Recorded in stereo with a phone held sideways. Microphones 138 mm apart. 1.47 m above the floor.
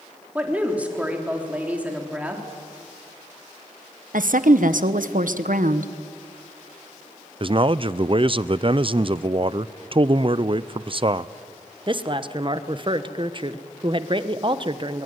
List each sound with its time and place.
0.3 s a woman speaking: 10° right (ahead or behind), 3.5 m
4.1 s a woman speaking: 80° right, 1.1 m
7.4 s a man speaking: 40° right (ahead or behind), 0.5 m
11.9 s a woman speaking: 35° right (ahead or behind), 0.9 m